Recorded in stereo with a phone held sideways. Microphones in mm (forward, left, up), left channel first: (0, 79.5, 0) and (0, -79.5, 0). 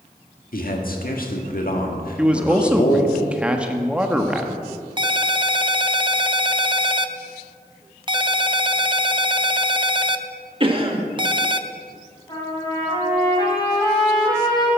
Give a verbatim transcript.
He had scarcely put it on. He was also weak catching water rats.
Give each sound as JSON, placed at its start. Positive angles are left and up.
{"t": 0.5, "sound": "a man speaking", "side_deg": 65, "distance_m": 1.8}
{"t": 2.2, "sound": "a man speaking", "side_deg": -5, "distance_m": 1.2}
{"t": 5.0, "sound": "a ringtone", "side_deg": -30, "distance_m": 0.6}
{"t": 10.6, "sound": "a cough", "side_deg": -35, "distance_m": 1.7}
{"t": 12.3, "sound": "a trumpet", "side_deg": 30, "distance_m": 5.0}